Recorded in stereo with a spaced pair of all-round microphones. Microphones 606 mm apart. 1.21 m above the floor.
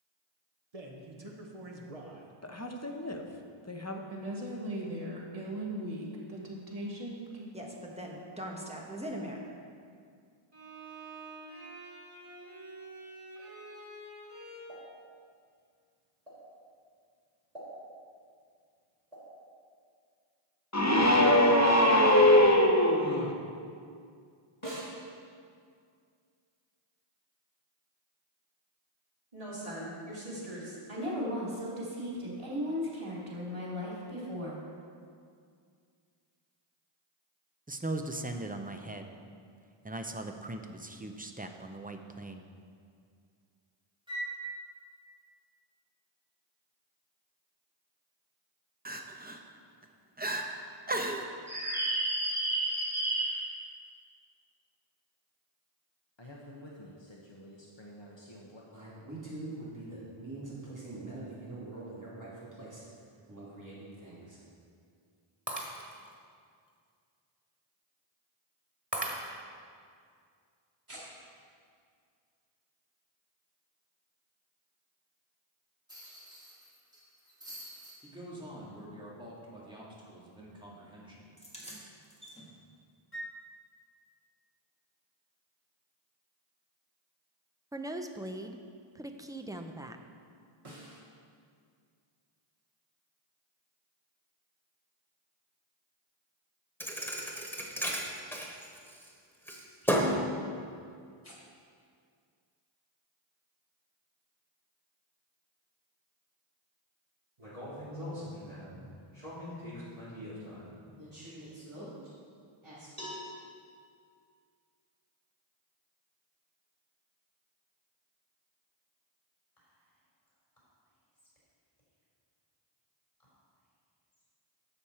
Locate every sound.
0.7 s a man speaking: 70° right (ahead or behind), 1.4 m
2.4 s a woman speaking: 25° left (ahead or behind), 0.8 m
4.1 s a woman speaking: 75° right (ahead or behind), 1.8 m
7.5 s a woman speaking: 10° right (ahead or behind), 1.2 m
10.5 s a violin: 60° right (ahead or behind), 2 m
14.7 s a pop: 65° right (ahead or behind), 3 m
20.7 s a scream: 25° left (ahead or behind), 1.0 m
24.6 s a snare drum: 50° left (ahead or behind), 3.5 m
29.3 s a woman speaking: 85° right, 2.5 m
30.9 s a woman speaking: 55° right (ahead or behind), 2.5 m
37.7 s a man speaking: 15° right (ahead or behind), 0.6 m
44.1 s a flute: 10° right (ahead or behind), 3 m
48.9 s crying: 15° right (ahead or behind), 0.5 m
51.5 s a bird: 5° right (ahead or behind), 4 m
56.2 s a man speaking: 45° left (ahead or behind), 0.9 m
58.7 s a man speaking: 30° right (ahead or behind), 3 m
65.5 s breaking glass: 10° right (ahead or behind), 1.4 m
70.9 s tearing paper: 55° right (ahead or behind), 2.5 m
75.9 s a rattle: 5° right (ahead or behind), 2.5 m
78.0 s a man speaking: 10° right (ahead or behind), 2 m
81.4 s keys jangling: 10° left (ahead or behind), 1.5 m
83.1 s a flute: 20° left (ahead or behind), 0.6 m
87.7 s a woman speaking: 5° right (ahead or behind), 0.5 m
90.7 s a snare drum: 65° right (ahead or behind), 1.5 m
96.8 s a thud: 5° left (ahead or behind), 1.1 m
101.2 s tearing paper: 35° left (ahead or behind), 1.7 m
107.4 s a man speaking: 75° right (ahead or behind), 3.5 m
110.9 s a woman speaking: 55° right (ahead or behind), 3.5 m
113.0 s a cowbell: 55° right (ahead or behind), 2.5 m
119.6 s whispering: 75° left (ahead or behind), 4 m